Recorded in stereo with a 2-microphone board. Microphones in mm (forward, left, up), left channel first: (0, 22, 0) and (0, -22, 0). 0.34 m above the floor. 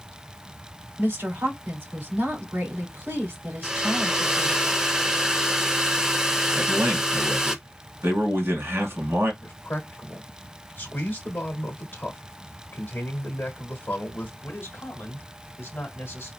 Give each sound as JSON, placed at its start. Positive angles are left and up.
{"t": 1.0, "sound": "a woman speaking", "side_deg": -55, "distance_m": 2.0}
{"t": 3.6, "sound": "a hair dryer", "side_deg": -10, "distance_m": 0.8}
{"t": 6.5, "sound": "a man speaking", "side_deg": -60, "distance_m": 2.0}
{"t": 9.4, "sound": "a man speaking", "side_deg": 40, "distance_m": 1.3}
{"t": 14.4, "sound": "a man speaking", "side_deg": 50, "distance_m": 1.3}